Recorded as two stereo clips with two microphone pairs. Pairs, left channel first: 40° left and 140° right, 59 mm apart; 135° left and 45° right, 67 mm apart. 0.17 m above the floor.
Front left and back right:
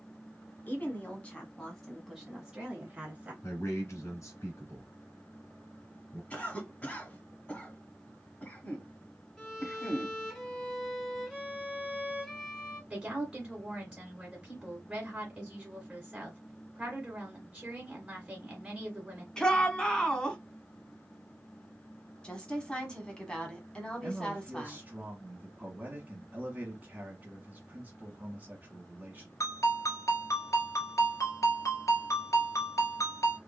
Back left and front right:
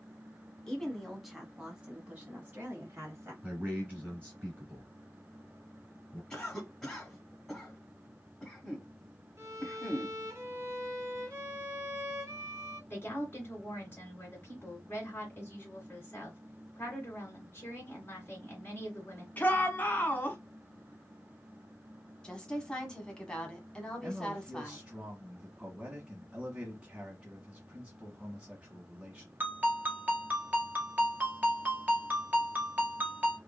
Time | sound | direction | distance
0.7 | a woman speaking | 60° left | 1.4 m
3.4 | a man speaking | 15° left | 2 m
6.3 | a cough | 60° left | 1.2 m
9.4 | a violin | 40° right | 1.4 m
12.9 | a woman speaking | 155° left | 1.8 m
19.4 | a shout | 105° left | 1.1 m
22.2 | a woman speaking | 85° left | 1.3 m
24.0 | a man speaking | 105° right | 1.3 m
29.4 | a ringtone | 15° left | 1.5 m